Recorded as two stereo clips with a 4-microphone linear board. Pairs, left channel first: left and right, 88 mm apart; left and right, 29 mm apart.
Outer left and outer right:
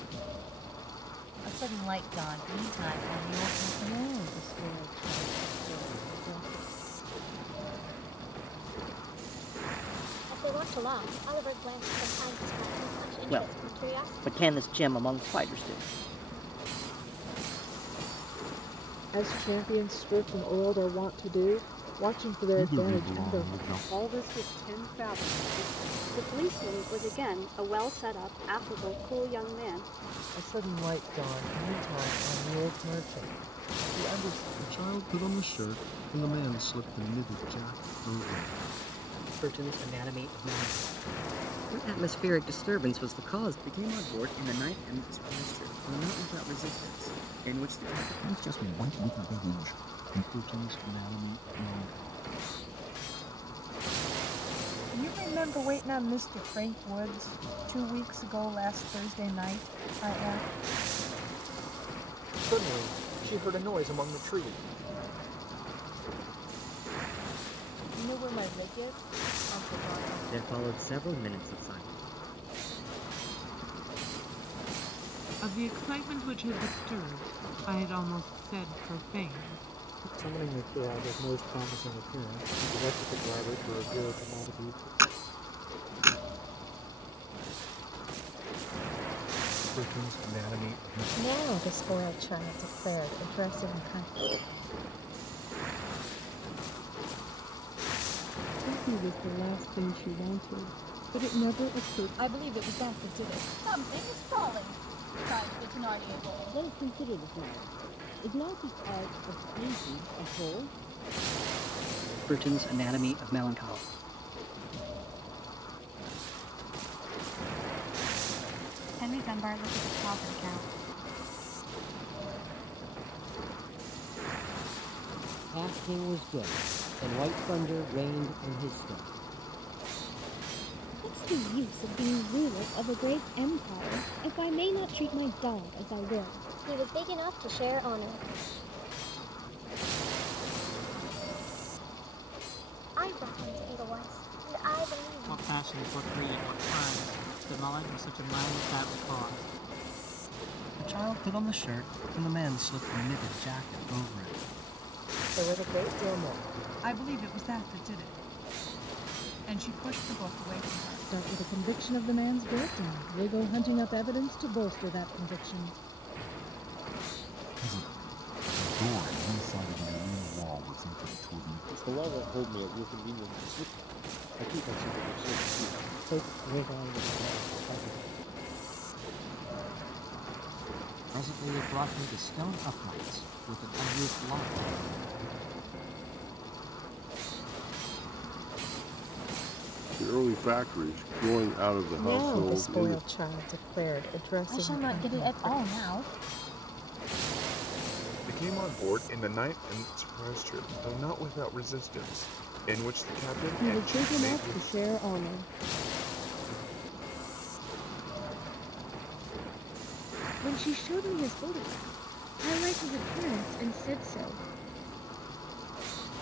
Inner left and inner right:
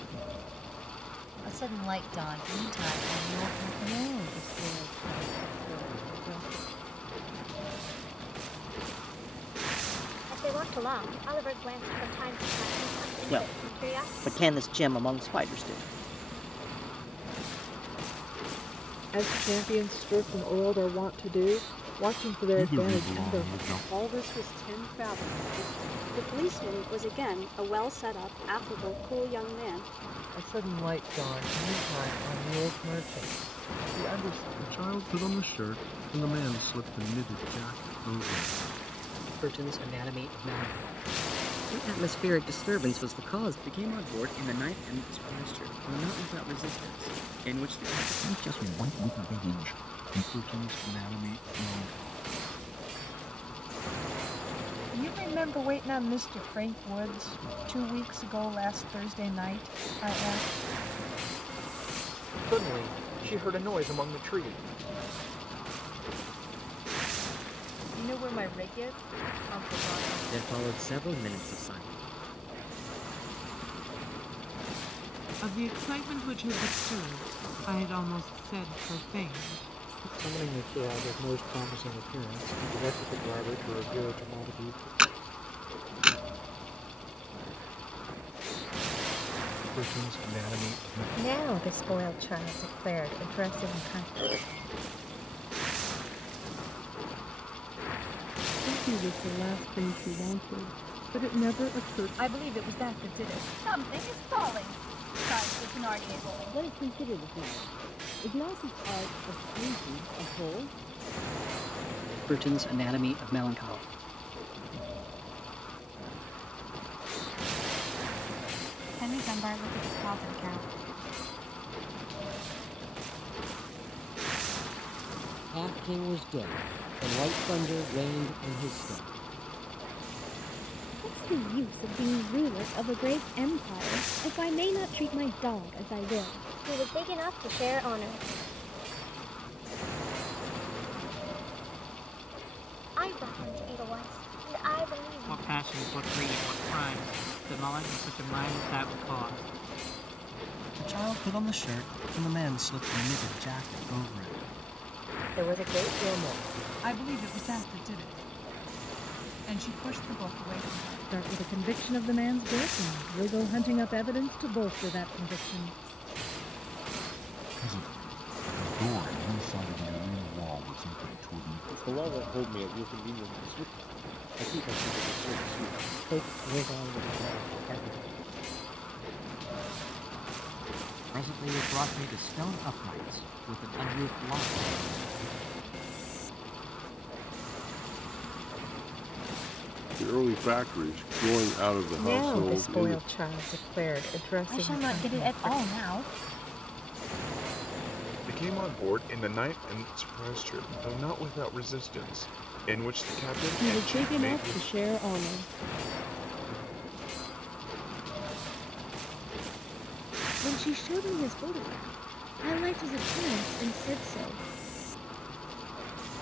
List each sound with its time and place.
1.4 s a woman speaking: 10° right (ahead or behind); by 3.7 s 25° right (ahead or behind)
3.8 s a woman speaking: 55° left (ahead or behind)
10.3 s a woman speaking: 65° right (ahead or behind)
13.3 s a man speaking: 20° left (ahead or behind)
19.1 s a woman speaking: 55° left (ahead or behind)
22.6 s a man speaking: 55° left (ahead or behind)
23.9 s a woman speaking: 25° left (ahead or behind)
26.2 s a woman speaking: 15° right (ahead or behind)
30.3 s a woman speaking: 55° right (ahead or behind)
34.6 s a man speaking: 80° left
39.4 s a man speaking: 20° right (ahead or behind)
41.7 s a man speaking: 5° left (ahead or behind)
43.6 s a man speaking: 35° right (ahead or behind)
48.2 s a man speaking: 45° left (ahead or behind)
50.3 s a man speaking: 65° left (ahead or behind)
54.9 s a woman speaking: 30° right (ahead or behind)
62.5 s a man speaking: 55° right (ahead or behind)
68.0 s a woman speaking: 65° left (ahead or behind)
70.3 s a man speaking: 25° left (ahead or behind)
75.4 s a woman speaking: 10° right (ahead or behind)
80.2 s a man speaking: 40° left (ahead or behind)
85.0 s a camera shutter: 35° right (ahead or behind)
89.8 s a man speaking: 30° right (ahead or behind)
91.2 s a woman speaking: 60° left (ahead or behind)
94.2 s a piano: 75° right (ahead or behind)
98.7 s a woman speaking: 85° left
102.2 s a woman speaking: 70° right (ahead or behind)
103.7 s a woman speaking: 60° right (ahead or behind)
106.5 s a man speaking: 70° left (ahead or behind)
112.3 s a man speaking: 15° right (ahead or behind)
119.0 s a woman speaking: 10° right (ahead or behind)
125.5 s a man speaking: 20° right (ahead or behind)
131.0 s a woman speaking: 80° left
136.7 s a woman speaking: 70° right (ahead or behind)
143.0 s a woman speaking: 35° right (ahead or behind)
145.3 s a man speaking: 50° left (ahead or behind)
150.8 s a man speaking: 10° right (ahead or behind)
155.4 s a woman speaking: 55° right (ahead or behind)
156.8 s a woman speaking: 5° right (ahead or behind)
161.1 s a woman speaking: 55° left (ahead or behind)
167.6 s a man speaking: 35° right (ahead or behind)
171.7 s a man speaking: 55° right (ahead or behind)
176.1 s a man speaking: 80° left
181.1 s a man speaking: 55° right (ahead or behind)
184.6 s an explosion: 25° right (ahead or behind)
190.0 s a man speaking: 30° right (ahead or behind)
192.0 s a woman speaking: 65° left (ahead or behind)
194.5 s a woman speaking: 50° left (ahead or behind)
198.3 s a man speaking: 35° left (ahead or behind)
203.6 s a woman speaking: 35° left (ahead or behind)
210.4 s a woman speaking: 5° left (ahead or behind)